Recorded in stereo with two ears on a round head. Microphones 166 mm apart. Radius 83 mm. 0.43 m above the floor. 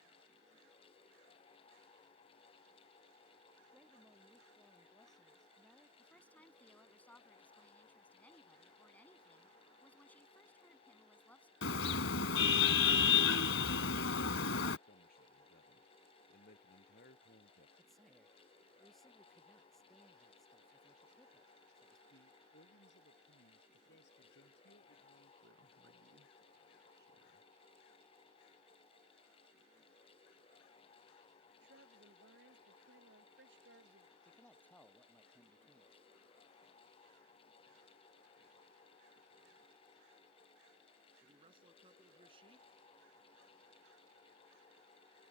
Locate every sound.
3.7 s a woman speaking: centre (ahead or behind); by 5.9 s 5° left (ahead or behind)
6.0 s a woman speaking: 10° left (ahead or behind)
11.6 s a car horn: 75° left (ahead or behind)
14.9 s a man speaking: 55° left (ahead or behind)
17.8 s a man speaking: centre (ahead or behind)
22.1 s a man speaking: 65° left (ahead or behind)
25.4 s a man speaking: 60° right (ahead or behind)
31.6 s a woman speaking: 60° right (ahead or behind)
34.2 s a man speaking: 10° left (ahead or behind)
41.2 s a man speaking: 30° right (ahead or behind)